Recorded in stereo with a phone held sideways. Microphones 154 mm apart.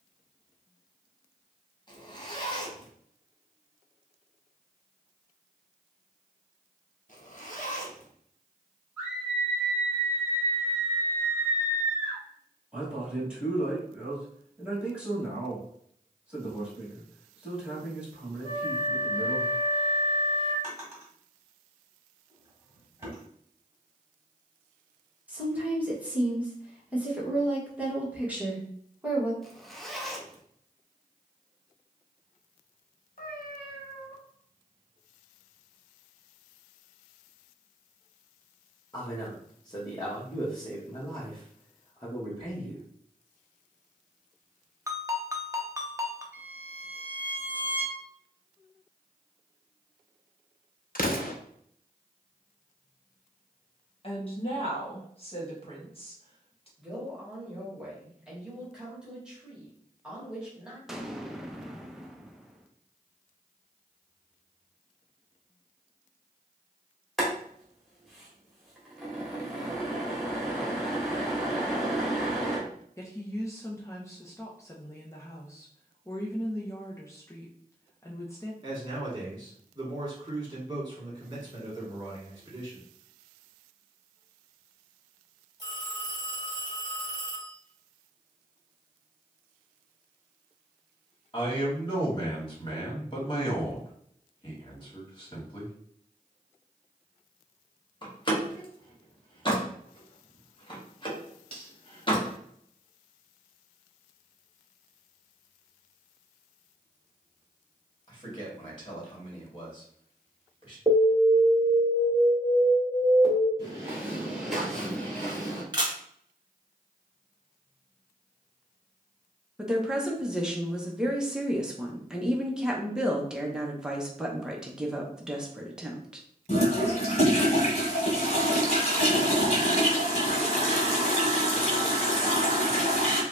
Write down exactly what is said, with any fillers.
I thought him too light, girls, and I think so now, said the horsebreaker, still tapping his prominent teeth with the metal. Sometimes it seems as if it were like that old picture, where what? Avenant, said the owl, you have saved my life. I will repay you. And now, said the prince, go on your way, and you will come to a tree on which not... Yet he used sometimes to stop suddenly in the house, or even in the yard or street, and would stand... As nowadays, the Moors cruised in boats from the commencement of their marauding expedition. I am no man's man, but my own, he answered simply. I forget when I tell it how many it was. But their present position was a very serious one, and even Captain Bill dared not advise Button-Bright to give up the desperate attempt.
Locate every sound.
1.9 s a zipper: 30° left (ahead or behind), 1.0 m
7.1 s a zipper: 55° left (ahead or behind), 0.9 m
9.0 s a scream: 10° right (ahead or behind), 1.7 m
12.7 s a man speaking: 5° right (ahead or behind), 2 m
18.4 s a flute: 30° left (ahead or behind), 2 m
20.6 s a drawer: 20° right (ahead or behind), 1.7 m
25.3 s a woman speaking: 10° right (ahead or behind), 1.3 m
29.4 s a zipper: centre (ahead or behind), 0.6 m
33.2 s a cat meowing: 70° left (ahead or behind), 1.1 m
38.9 s a man speaking: 30° left (ahead or behind), 1.0 m
44.9 s a ringtone: 20° right (ahead or behind), 0.7 m
46.3 s a violin: 15° right (ahead or behind), 0.8 m
51.0 s an explosion: 65° left (ahead or behind), 0.6 m
54.0 s a woman speaking: 40° left (ahead or behind), 1.4 m
56.8 s a man speaking: 5° right (ahead or behind), 1.7 m
60.9 s an explosion: centre (ahead or behind), 0.5 m
67.2 s boiling: centre (ahead or behind), 1.4 m
73.0 s a woman speaking: 20° left (ahead or behind), 0.6 m
78.6 s a man speaking: 30° right (ahead or behind), 1.8 m
85.6 s a phone ringing: 25° left (ahead or behind), 2 m
91.3 s a man speaking: 30° left (ahead or behind), 1.6 m
98.0 s a door slam: 30° left (ahead or behind), 1.1 m
101.5 s cutlery clinking: 40° right (ahead or behind), 1.1 m
108.1 s a man speaking: 30° left (ahead or behind), 1.8 m
110.9 s an alarm: 5° left (ahead or behind), 1.9 m
113.6 s footsteps: 25° right (ahead or behind), 1.6 m; by 115.6 s 25° left (ahead or behind), 1.5 m
115.7 s a camera shutter: 30° right (ahead or behind), 1.4 m
119.6 s a woman speaking: 5° right (ahead or behind), 0.7 m
126.5 s a toilet flushing: 45° left (ahead or behind), 1.1 m